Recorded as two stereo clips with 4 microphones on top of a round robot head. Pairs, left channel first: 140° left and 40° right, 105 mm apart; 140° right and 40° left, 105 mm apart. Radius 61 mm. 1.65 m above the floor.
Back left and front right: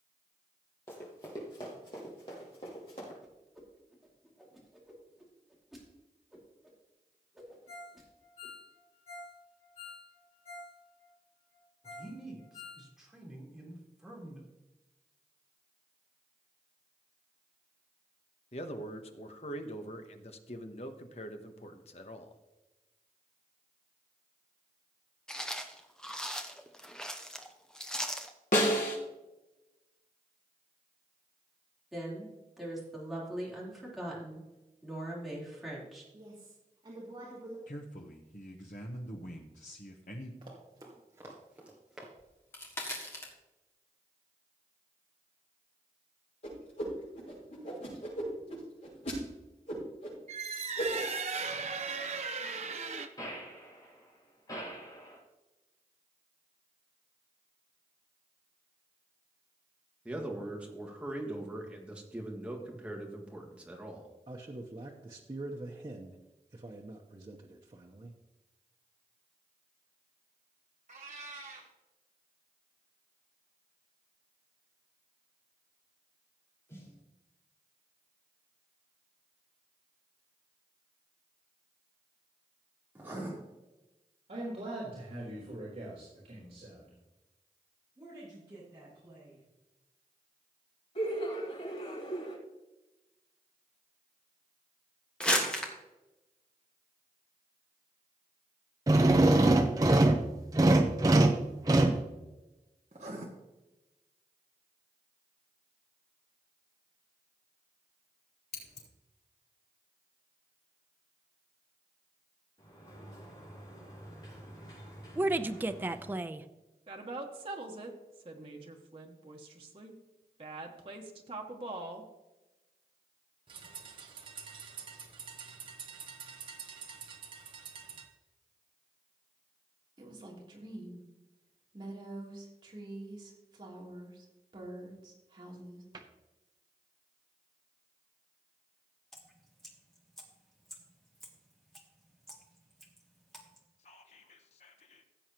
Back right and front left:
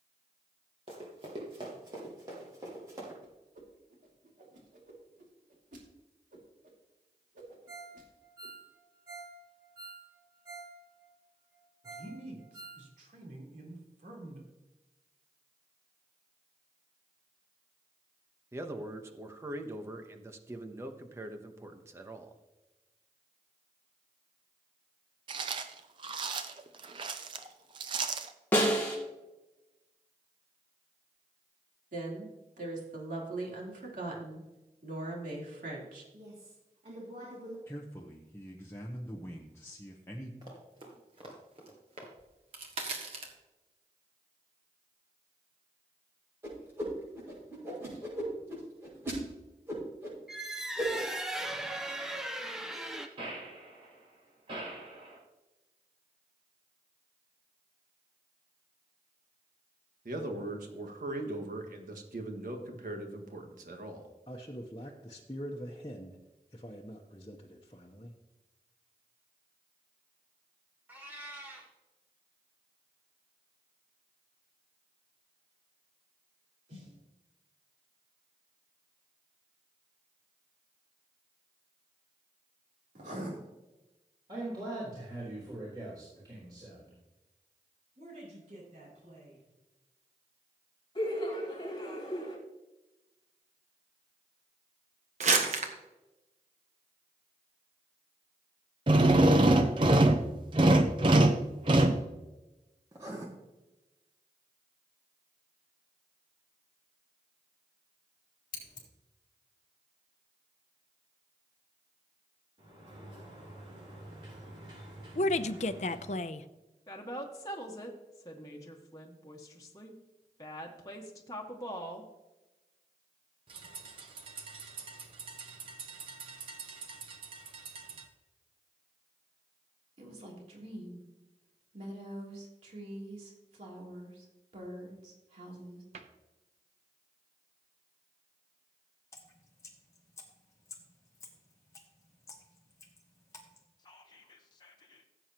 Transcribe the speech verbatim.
What he needs is training in firmness. The other words were hurried over and thus given no comparative importance at all. Then there's the lovely, unforgotten Nora Mae French. Yes, and the Bois de Boulogne. Carefully, he examined the wing to see if any... The other words were hurried over and thus given no comparative importance at all. I should have lacked the spirit of a hen if I had not presented it finally. I am glad to have you for a guest, the king said. Where did you get that play? Where did you get that play? That about settles it, said Major Flint boisterously. Bad place to top a ball. It was like a dream. Meadows, trees, flowers, birds, houses.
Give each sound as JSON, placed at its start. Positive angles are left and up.
{"t": 0.9, "sound": "running footsteps", "azimuth_deg": 75, "distance_m": 3.0}
{"t": 3.2, "sound": "a whoosh", "azimuth_deg": 45, "distance_m": 2.5}
{"t": 7.7, "sound": "a ringtone", "azimuth_deg": 105, "distance_m": 5.0}
{"t": 11.8, "sound": "a man speaking", "azimuth_deg": 45, "distance_m": 3.5}
{"t": 18.5, "sound": "a man speaking", "azimuth_deg": 110, "distance_m": 1.1}
{"t": 25.3, "sound": "chewing", "azimuth_deg": 60, "distance_m": 0.6}
{"t": 28.5, "sound": "a snare drum", "azimuth_deg": 145, "distance_m": 2.0}
{"t": 31.9, "sound": "a woman speaking", "azimuth_deg": 50, "distance_m": 3.5}
{"t": 36.1, "sound": "a woman speaking", "azimuth_deg": 10, "distance_m": 2.5}
{"t": 37.7, "sound": "a man speaking", "azimuth_deg": 155, "distance_m": 1.0}
{"t": 40.4, "sound": "running footsteps", "azimuth_deg": -5, "distance_m": 2.0}
{"t": 42.2, "sound": "a crack", "azimuth_deg": 70, "distance_m": 1.8}
{"t": 46.4, "sound": "a whoosh", "azimuth_deg": 110, "distance_m": 6.0}
{"t": 50.3, "sound": "a squeak", "azimuth_deg": -45, "distance_m": 0.7}
{"t": 53.2, "sound": "a gunshot", "azimuth_deg": 80, "distance_m": 5.5}
{"t": 60.0, "sound": "a man speaking", "azimuth_deg": 40, "distance_m": 1.8}
{"t": 64.3, "sound": "a man speaking", "azimuth_deg": -85, "distance_m": 0.9}
{"t": 70.9, "sound": "a cat meowing", "azimuth_deg": -30, "distance_m": 1.7}
{"t": 76.7, "sound": "a snare drum", "azimuth_deg": 70, "distance_m": 5.0}
{"t": 83.0, "sound": "writing", "azimuth_deg": 30, "distance_m": 3.5}
{"t": 84.3, "sound": "a man speaking", "azimuth_deg": -10, "distance_m": 4.0}
{"t": 88.0, "sound": "a woman speaking", "azimuth_deg": 20, "distance_m": 6.5}
{"t": 91.0, "sound": "laughter", "azimuth_deg": 170, "distance_m": 4.0}
{"t": 95.2, "sound": "crumpling", "azimuth_deg": 60, "distance_m": 1.3}
{"t": 98.9, "sound": "a drill", "azimuth_deg": 10, "distance_m": 0.7}
{"t": 102.9, "sound": "writing", "azimuth_deg": -20, "distance_m": 1.7}
{"t": 108.5, "sound": "scissors", "azimuth_deg": 170, "distance_m": 3.5}
{"t": 112.6, "sound": "a sliding door", "azimuth_deg": 85, "distance_m": 5.0}
{"t": 115.2, "sound": "a woman speaking", "azimuth_deg": -115, "distance_m": 0.6}
{"t": 116.9, "sound": "a woman speaking", "azimuth_deg": -80, "distance_m": 1.1}
{"t": 123.5, "sound": "a bird", "azimuth_deg": 0, "distance_m": 1.0}
{"t": 130.0, "sound": "a woman speaking", "azimuth_deg": 10, "distance_m": 3.0}
{"t": 135.9, "sound": "a cupboard door", "azimuth_deg": 15, "distance_m": 0.8}
{"t": 139.1, "sound": "dripping", "azimuth_deg": -135, "distance_m": 1.1}
{"t": 143.8, "sound": "whispering", "azimuth_deg": 165, "distance_m": 1.0}